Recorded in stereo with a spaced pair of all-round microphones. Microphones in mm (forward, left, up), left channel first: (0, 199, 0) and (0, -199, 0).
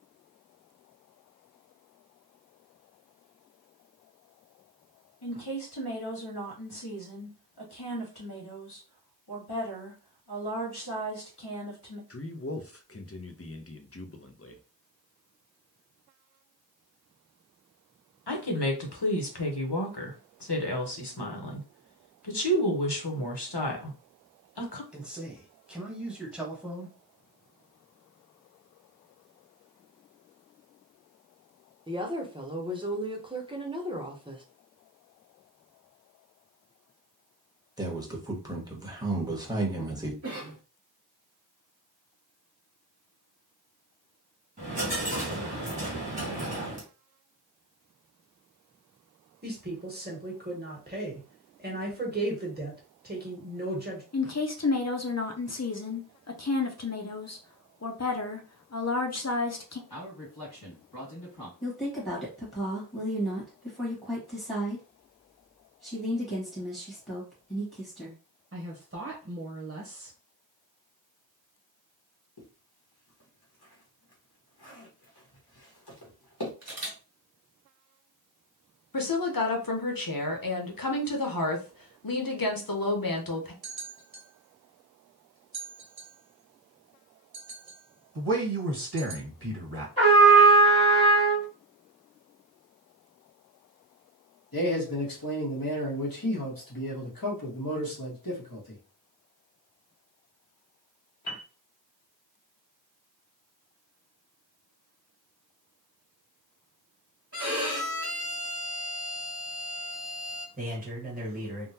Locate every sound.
5.2 s a woman speaking: 70° left (ahead or behind), 1.6 m
12.1 s a man speaking: 35° left (ahead or behind), 0.5 m
18.3 s a woman speaking: 80° left, 0.9 m
24.9 s a man speaking: centre (ahead or behind), 1.0 m
31.9 s a woman speaking: 10° right (ahead or behind), 0.7 m
37.8 s a man speaking: 10° right (ahead or behind), 1.0 m
40.2 s a cough: 40° right (ahead or behind), 0.5 m
44.6 s a dropped coin: 20° right (ahead or behind), 1.5 m
49.4 s a woman speaking: 25° right (ahead or behind), 1.3 m
54.1 s a woman speaking: 40° left (ahead or behind), 0.5 m
59.9 s a man speaking: 70° left (ahead or behind), 1.9 m
61.6 s a woman speaking: 15° left (ahead or behind), 1.4 m
68.5 s a woman speaking: 30° right (ahead or behind), 0.9 m
72.4 s a zipper: 70° left (ahead or behind), 1.3 m
76.6 s a camera shutter: 35° right (ahead or behind), 1.6 m
78.9 s a woman speaking: 60° left (ahead or behind), 0.7 m
83.6 s a bell: 65° right (ahead or behind), 1.0 m
88.2 s a man speaking: 75° right (ahead or behind), 1.5 m
90.0 s a trumpet: 15° left (ahead or behind), 1.4 m
94.5 s a man speaking: 55° left (ahead or behind), 1.3 m
101.3 s a piano: 70° left (ahead or behind), 0.8 m
107.3 s a violin: 35° right (ahead or behind), 1.7 m
110.6 s a man speaking: 20° right (ahead or behind), 1.3 m